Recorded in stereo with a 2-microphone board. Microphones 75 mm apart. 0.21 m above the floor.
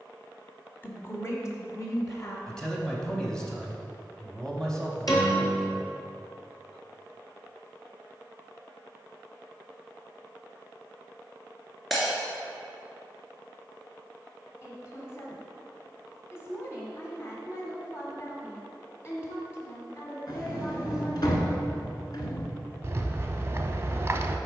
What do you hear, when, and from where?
0.8 s a woman speaking: 30° left (ahead or behind), 1.1 m; by 2.4 s 45° left (ahead or behind), 2.5 m
2.5 s a man speaking: 10° left (ahead or behind), 1.0 m
5.1 s a piano: 55° left (ahead or behind), 1.8 m
11.9 s breaking glass: centre (ahead or behind), 1.8 m
14.6 s a woman speaking: 35° left (ahead or behind), 1.9 m
20.3 s a sliding door: 65° left (ahead or behind), 1.3 m
22.8 s a rattle: 35° right (ahead or behind), 0.5 m